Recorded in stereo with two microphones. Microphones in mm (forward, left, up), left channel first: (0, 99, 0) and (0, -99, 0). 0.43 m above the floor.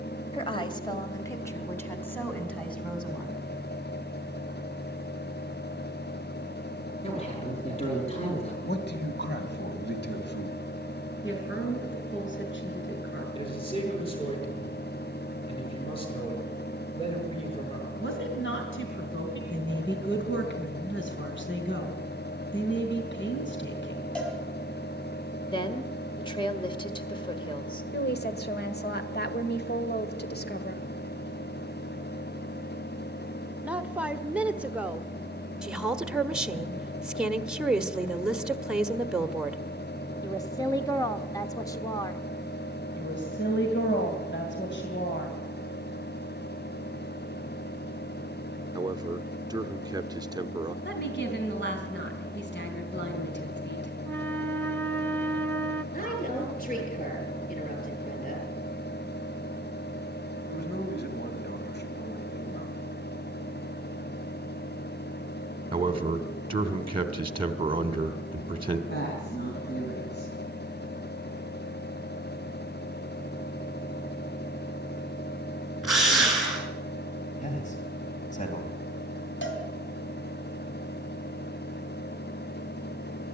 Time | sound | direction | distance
0.3 | a woman speaking | 30° left (ahead or behind) | 2 m
7.0 | a man speaking | 30° left (ahead or behind) | 8 m
8.6 | a man speaking | 60° left (ahead or behind) | 3 m
11.2 | a woman speaking | 70° left (ahead or behind) | 6 m
13.3 | a man speaking | 25° left (ahead or behind) | 8 m
18.0 | a woman speaking | 75° left (ahead or behind) | 3 m
19.5 | a woman speaking | 70° left (ahead or behind) | 4.5 m
24.1 | a cowbell | 5° left (ahead or behind) | 5 m
25.5 | a woman speaking | 25° left (ahead or behind) | 1.9 m
27.9 | a woman speaking | 55° left (ahead or behind) | 1.7 m
33.6 | a woman speaking | 5° right (ahead or behind) | 1.1 m
35.6 | a woman speaking | 5° right (ahead or behind) | 1.2 m
40.2 | a woman speaking | 15° left (ahead or behind) | 1.1 m
43.0 | a woman speaking | 65° left (ahead or behind) | 2.5 m
48.7 | a man speaking | 20° right (ahead or behind) | 0.8 m
50.9 | a woman speaking | 60° left (ahead or behind) | 4 m
54.0 | a flute | 10° left (ahead or behind) | 1.0 m
55.9 | a woman speaking | 45° left (ahead or behind) | 8.5 m
60.5 | a man speaking | 60° left (ahead or behind) | 3.5 m
65.7 | a man speaking | 25° right (ahead or behind) | 1.3 m
68.9 | a woman speaking | 60° left (ahead or behind) | 4 m
75.8 | a drill | centre (ahead or behind) | 7 m
77.4 | a man speaking | 40° left (ahead or behind) | 3.5 m
79.4 | a cowbell | 75° left (ahead or behind) | 3.5 m